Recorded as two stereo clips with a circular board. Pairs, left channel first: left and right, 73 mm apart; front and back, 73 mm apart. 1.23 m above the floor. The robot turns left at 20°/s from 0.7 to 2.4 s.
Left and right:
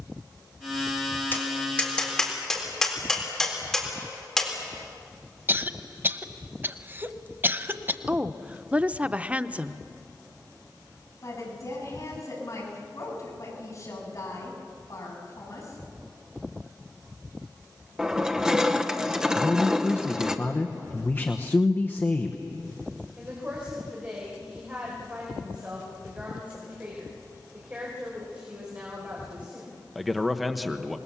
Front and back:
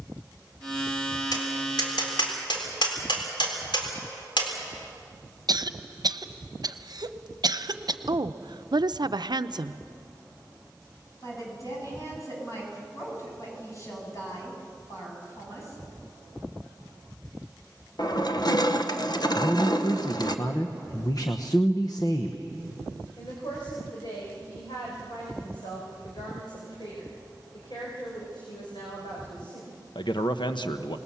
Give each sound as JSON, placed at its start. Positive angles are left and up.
{"t": 1.3, "sound": "tapping", "azimuth_deg": 25, "distance_m": 4.0}
{"t": 5.5, "sound": "a cough", "azimuth_deg": -150, "distance_m": 1.0}
{"t": 8.1, "sound": "a woman speaking", "azimuth_deg": -160, "distance_m": 0.7}
{"t": 11.2, "sound": "a woman speaking", "azimuth_deg": 45, "distance_m": 9.0}
{"t": 18.0, "sound": "crushing", "azimuth_deg": -10, "distance_m": 1.0}
{"t": 19.4, "sound": "a man speaking", "azimuth_deg": 30, "distance_m": 1.0}
{"t": 23.2, "sound": "a woman speaking", "azimuth_deg": -20, "distance_m": 4.5}
{"t": 29.9, "sound": "a man speaking", "azimuth_deg": 0, "distance_m": 1.0}